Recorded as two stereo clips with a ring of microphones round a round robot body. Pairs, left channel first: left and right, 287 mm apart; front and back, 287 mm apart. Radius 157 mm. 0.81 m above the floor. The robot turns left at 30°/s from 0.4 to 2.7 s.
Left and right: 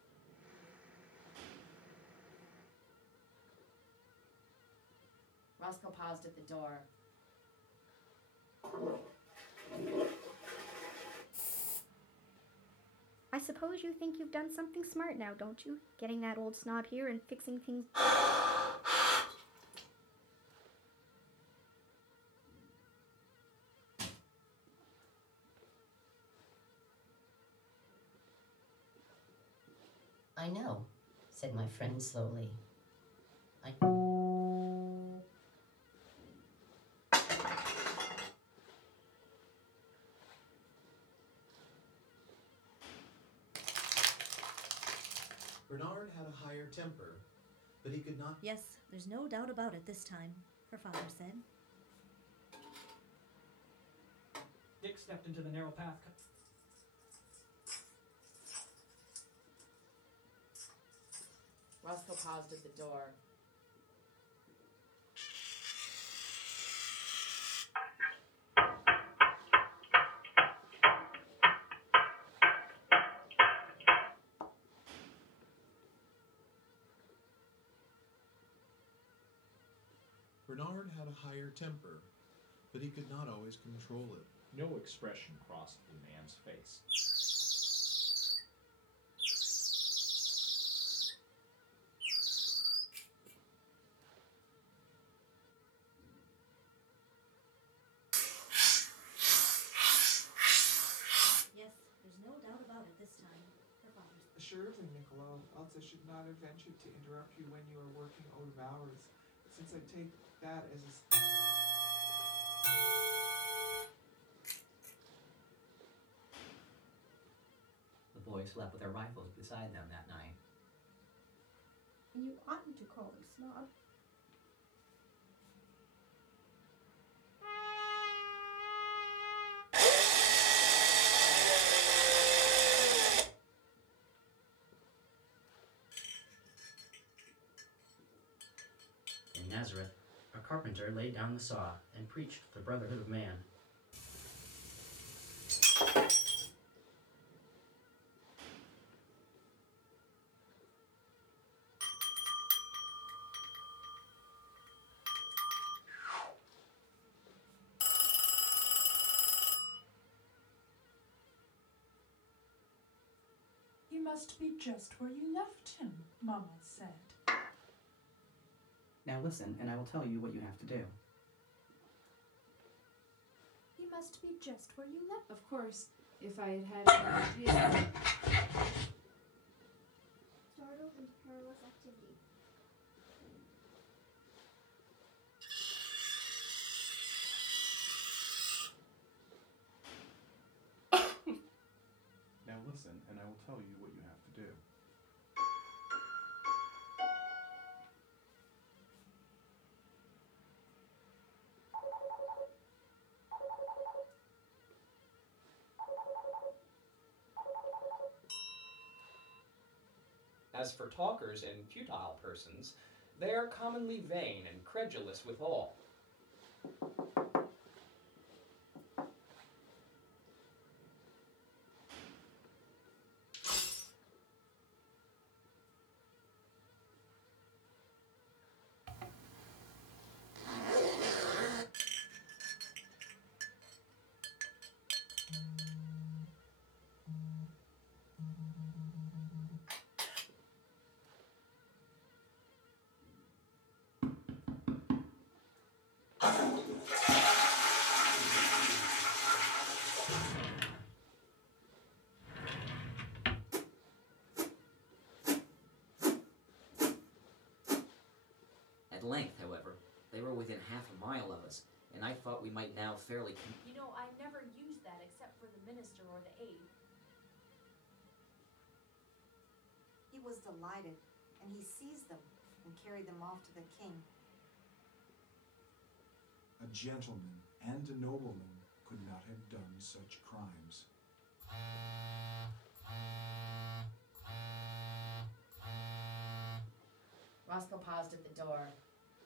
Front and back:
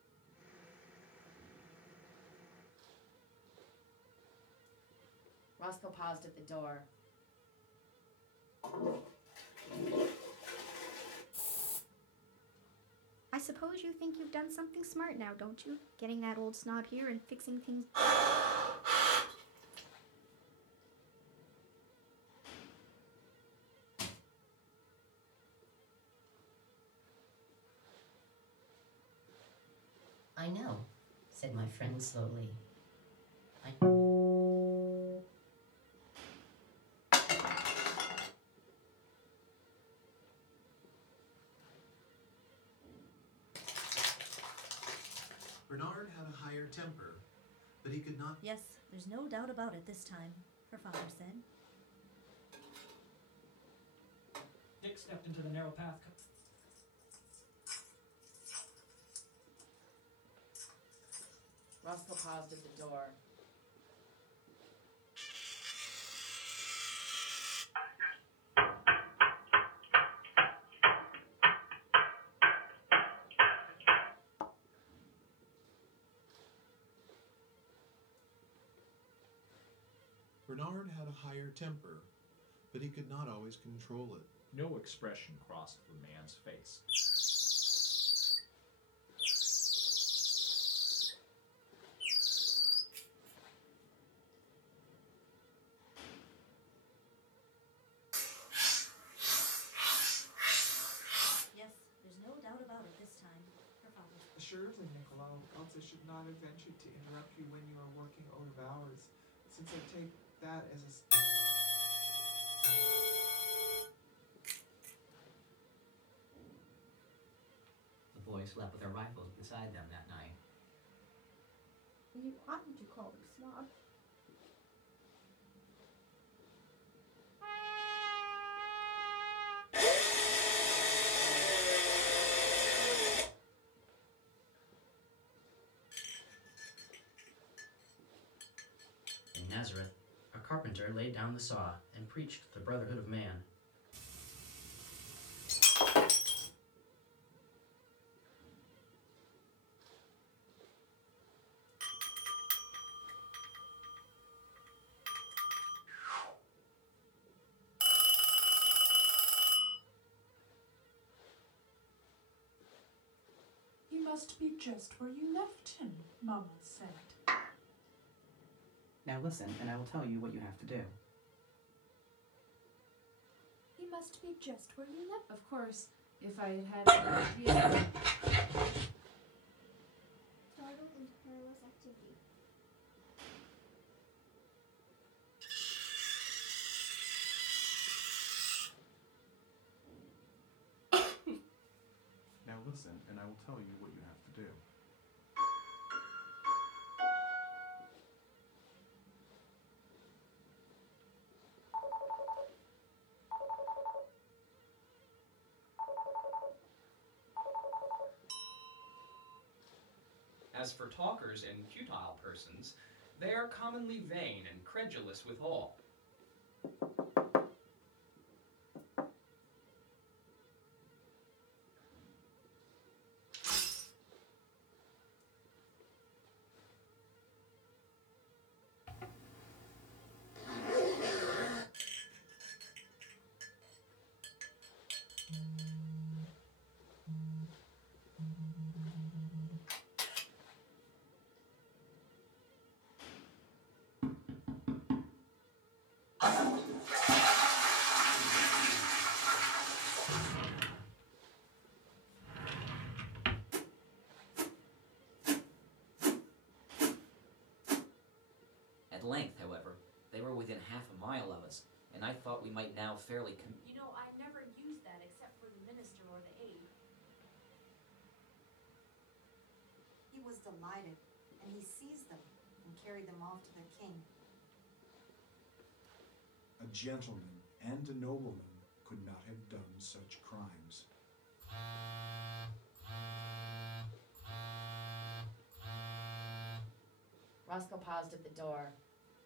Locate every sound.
5.6 s a woman speaking: 50° left, 1.2 m
8.6 s a toilet flushing: 5° left, 1.0 m
11.3 s a hiss: 55° left, 0.9 m
13.3 s a woman speaking: 175° right, 0.6 m
17.9 s breathing: 175° right, 2.5 m
24.0 s crushing: 20° right, 1.5 m
30.4 s a woman speaking: straight behind, 2.5 m
33.8 s a guitar: 110° left, 1.4 m
37.1 s breaking glass: 10° left, 1.1 m
43.5 s crumpling: 70° right, 0.7 m
45.7 s a man speaking: 20° left, 2.5 m
48.4 s a woman speaking: 140° right, 0.5 m
50.9 s a microwave: 175° right, 2.5 m
54.8 s a man speaking: 5° right, 2 m
56.2 s tearing paper: 25° left, 1.9 m
61.8 s a woman speaking: 155° right, 1.0 m
65.2 s cutlery clinking: 90° left, 0.5 m
67.8 s hammering: straight behind, 2.5 m
74.4 s a thud: 45° left, 0.5 m
80.5 s a man speaking: 135° left, 0.7 m
84.5 s a man speaking: 25° right, 0.7 m
86.9 s a bird: 10° right, 2.0 m
92.9 s keys jangling: straight behind, 1.6 m
98.1 s a bird: 100° right, 0.7 m
101.5 s a woman speaking: 20° right, 1.5 m
104.3 s a woman speaking: straight ahead, 2 m
111.1 s a bell: 10° right, 1.7 m
114.4 s keys jangling: 170° left, 0.7 m
118.1 s a man speaking: 170° right, 2.5 m
122.1 s a woman speaking: 100° right, 0.7 m
127.4 s a trumpet: 155° left, 0.7 m
129.7 s a drill: 70° right, 0.5 m
135.9 s a clink: 55° left, 1.2 m
139.3 s a man speaking: 10° right, 2.5 m
143.9 s frying: 150° left, 3 m
145.5 s breaking glass: 20° right, 1.2 m
151.8 s a doorbell: 150° right, 1.3 m
155.9 s a whoosh: 175° right, 3 m
157.8 s a phone ringing: 95° left, 1.2 m
163.9 s a woman speaking: 160° left, 3 m
167.3 s a clap: straight behind, 2.5 m
169.1 s a man speaking: 145° left, 1.4 m
173.8 s a woman speaking: 145° left, 0.8 m
175.3 s a woman speaking: 165° right, 2.5 m
176.9 s a dog barking: 110° left, 1.0 m
180.5 s a woman speaking: 35° right, 1.7 m
185.4 s cutlery clinking: 165° right, 0.5 m
190.9 s crying: 175° right, 1.1 m
192.4 s a man speaking: 25° right, 0.6 m
195.4 s a piano: 150° left, 3 m
201.7 s a phone ringing: 25° left, 1.1 m
208.3 s a bell: 165° left, 1.7 m
210.5 s a man speaking: 170° right, 2.5 m
216.6 s knocking: 50° left, 0.5 m
223.3 s a dropped coin: 160° left, 0.8 m
228.9 s a zipper: 65° right, 0.6 m
231.7 s a clink: 115° right, 0.5 m
235.1 s a phone buzzing: 175° left, 2.5 m
239.7 s a camera shutter: 5° right, 1.4 m
244.0 s tapping: 130° right, 0.7 m
246.2 s a toilet flushing: 145° left, 2 m
250.1 s a drawer: 145° left, 0.9 m
253.5 s a whoosh: 170° right, 0.9 m
258.9 s a man speaking: 165° right, 2.0 m
263.6 s a woman speaking: straight behind, 2.5 m
270.1 s a woman speaking: straight behind, 2.5 m
276.6 s a man speaking: 45° left, 1.5 m
281.4 s a phone buzzing: 165° right, 1.1 m
287.5 s a woman speaking: 85° right, 1.1 m